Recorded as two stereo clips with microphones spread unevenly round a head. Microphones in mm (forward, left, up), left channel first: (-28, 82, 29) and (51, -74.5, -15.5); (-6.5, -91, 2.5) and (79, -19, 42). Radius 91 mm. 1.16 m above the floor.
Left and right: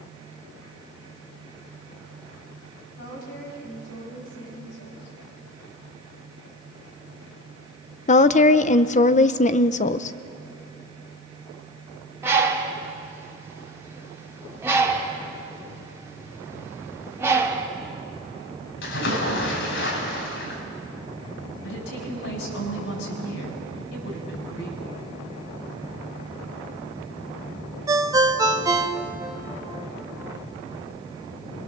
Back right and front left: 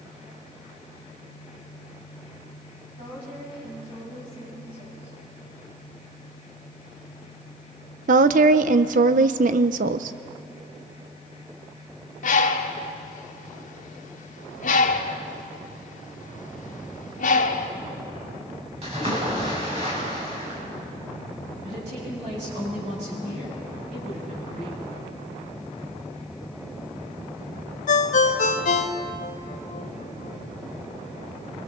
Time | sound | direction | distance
3.0 | a woman speaking | 85° left | 8.5 m
8.1 | a woman speaking | 60° left | 0.7 m
12.2 | a bird | 145° right | 1.6 m
18.8 | a splash | 95° left | 4.5 m
21.6 | a woman speaking | 95° left | 7.5 m
27.9 | a ringtone | 140° right | 1.2 m